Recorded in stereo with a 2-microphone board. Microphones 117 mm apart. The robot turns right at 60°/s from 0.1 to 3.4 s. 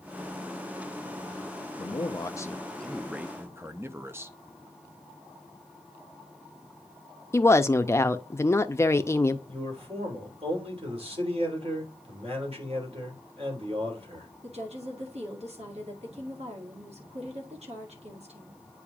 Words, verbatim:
The Morlocks at any rate were carnivorous. He was, no doubt, but not very amiable. You were formal only to the city editor, the managing editor, and the auditor. The judges of the field decided that the King of Ireland was acquitted of the charge against him.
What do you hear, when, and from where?
1.8 s a man speaking: 110° left, 0.7 m; by 4.4 s 155° right, 0.7 m
7.3 s a woman speaking: 25° left (ahead or behind), 0.6 m
9.5 s a man speaking: 65° right (ahead or behind), 3 m
14.4 s a woman speaking: 70° right (ahead or behind), 2 m